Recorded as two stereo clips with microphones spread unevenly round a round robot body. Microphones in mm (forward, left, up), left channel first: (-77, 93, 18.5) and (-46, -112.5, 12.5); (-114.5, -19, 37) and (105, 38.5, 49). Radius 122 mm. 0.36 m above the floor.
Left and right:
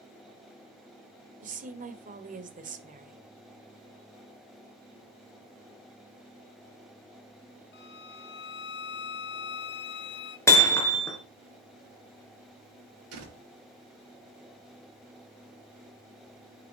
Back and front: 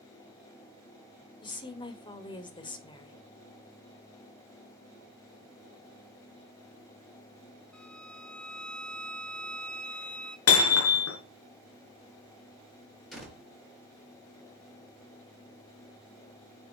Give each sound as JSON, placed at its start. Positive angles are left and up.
{"t": 1.4, "sound": "a woman speaking", "azimuth_deg": -110, "distance_m": 1.8}
{"t": 7.7, "sound": "a violin", "azimuth_deg": 115, "distance_m": 1.0}
{"t": 10.5, "sound": "hammering", "azimuth_deg": 175, "distance_m": 3.5}
{"t": 13.1, "sound": "a door slam", "azimuth_deg": -75, "distance_m": 7.0}